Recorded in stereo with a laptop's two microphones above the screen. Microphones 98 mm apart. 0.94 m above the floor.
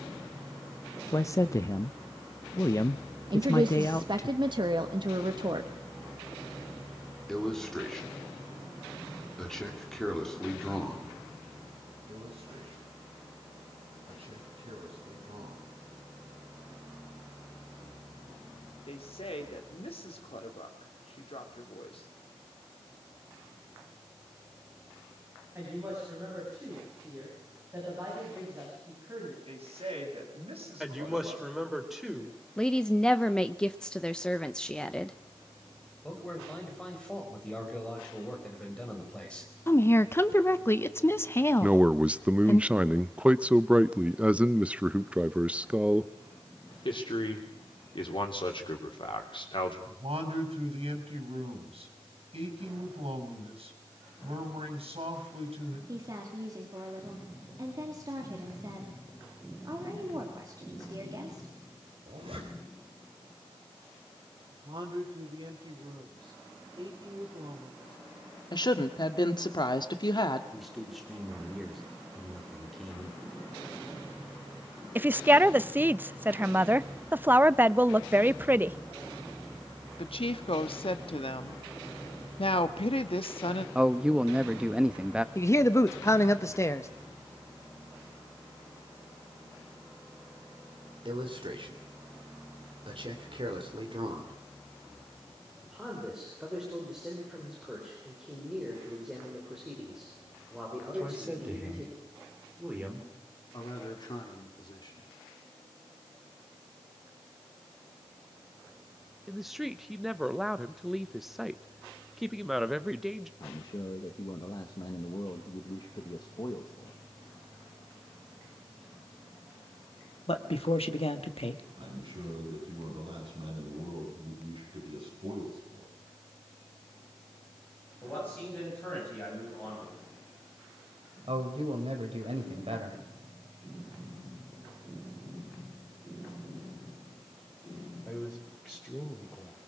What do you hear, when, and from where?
1.1 s a man speaking: 30° left (ahead or behind), 0.5 m
3.3 s a woman speaking: 50° right (ahead or behind), 1.1 m
7.3 s a man speaking: 5° left (ahead or behind), 2.5 m
12.1 s a man speaking: 75° right (ahead or behind), 6 m
18.9 s a woman speaking: 75° left (ahead or behind), 3 m
25.6 s a woman speaking: 30° right (ahead or behind), 5.5 m
29.4 s a woman speaking: 85° right, 6 m
30.8 s a woman speaking: 5° right (ahead or behind), 4.5 m
32.6 s a woman speaking: 5° left (ahead or behind), 0.7 m
36.0 s a man speaking: 10° left (ahead or behind), 4 m
39.7 s a woman speaking: 25° left (ahead or behind), 0.8 m
41.6 s a man speaking: 15° right (ahead or behind), 0.6 m
46.9 s a man speaking: 55° left (ahead or behind), 3.5 m
49.9 s a man speaking: 80° right, 6 m
55.9 s a woman speaking: 40° right (ahead or behind), 2 m
62.1 s a zipper: 75° right (ahead or behind), 4 m
64.5 s a man speaking: 60° right (ahead or behind), 3.5 m
68.5 s a woman speaking: 45° left (ahead or behind), 1.7 m
70.5 s a man speaking: centre (ahead or behind), 2.0 m
75.0 s a woman speaking: 20° right (ahead or behind), 0.5 m
80.0 s a woman speaking: 65° left (ahead or behind), 1.3 m
83.8 s a man speaking: 10° right (ahead or behind), 1.0 m
85.3 s a man speaking: 30° left (ahead or behind), 1.0 m
91.0 s a man speaking: 60° right (ahead or behind), 3.5 m
95.6 s a man speaking: 5° right (ahead or behind), 3.5 m
100.9 s a man speaking: 15° right (ahead or behind), 3.5 m
103.5 s a man speaking: 45° left (ahead or behind), 2.5 m
109.3 s a woman speaking: 5° right (ahead or behind), 0.7 m
113.4 s a man speaking: 45° left (ahead or behind), 1.3 m
120.3 s a man speaking: 75° left (ahead or behind), 1.4 m
121.8 s a man speaking: 60° right (ahead or behind), 8.5 m
128.0 s a man speaking: 20° left (ahead or behind), 7 m
131.3 s a man speaking: 80° right, 4 m
138.1 s a man speaking: 10° left (ahead or behind), 4 m